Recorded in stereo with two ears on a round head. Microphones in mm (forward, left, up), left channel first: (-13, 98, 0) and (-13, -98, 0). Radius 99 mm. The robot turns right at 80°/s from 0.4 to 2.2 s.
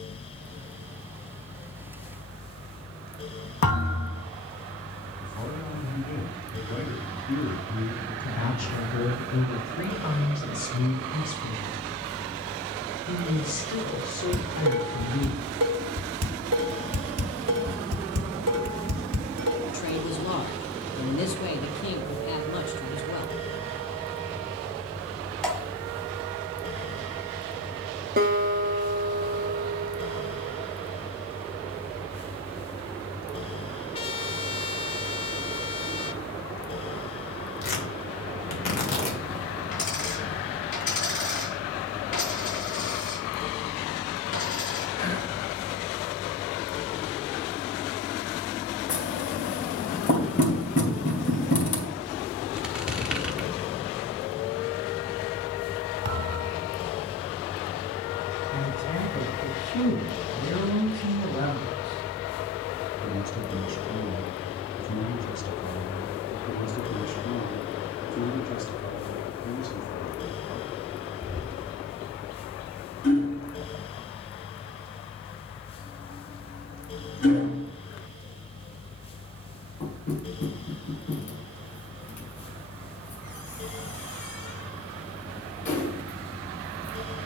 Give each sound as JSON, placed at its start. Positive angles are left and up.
{"t": 3.6, "sound": "a thud", "side_deg": 50, "distance_m": 4.0}
{"t": 5.2, "sound": "a man speaking", "side_deg": 25, "distance_m": 4.0}
{"t": 8.2, "sound": "a woman speaking", "side_deg": 70, "distance_m": 1.7}
{"t": 14.3, "sound": "dishes clattering", "side_deg": -80, "distance_m": 1.6}
{"t": 19.7, "sound": "a man speaking", "side_deg": 55, "distance_m": 1.2}
{"t": 25.4, "sound": "dripping", "side_deg": 5, "distance_m": 1.7}
{"t": 28.2, "sound": "a guitar", "side_deg": -40, "distance_m": 1.5}
{"t": 33.9, "sound": "a trumpet", "side_deg": 25, "distance_m": 0.6}
{"t": 37.6, "sound": "tearing paper", "side_deg": 45, "distance_m": 2.5}
{"t": 39.7, "sound": "a dropped coin", "side_deg": 40, "distance_m": 4.5}
{"t": 45.0, "sound": "whispering", "side_deg": 25, "distance_m": 5.0}
{"t": 48.9, "sound": "knocking", "side_deg": 35, "distance_m": 2.0}
{"t": 52.6, "sound": "a squeak", "side_deg": -5, "distance_m": 1.3}
{"t": 56.0, "sound": "a thud", "side_deg": -55, "distance_m": 0.8}
{"t": 58.5, "sound": "a man speaking", "side_deg": 30, "distance_m": 4.0}
{"t": 63.0, "sound": "a man speaking", "side_deg": 25, "distance_m": 5.0}
{"t": 66.5, "sound": "a man speaking", "side_deg": 45, "distance_m": 1.1}
{"t": 71.2, "sound": "a bird", "side_deg": 50, "distance_m": 5.0}
{"t": 73.0, "sound": "hammering", "side_deg": 40, "distance_m": 3.5}
{"t": 79.8, "sound": "knocking", "side_deg": 35, "distance_m": 5.0}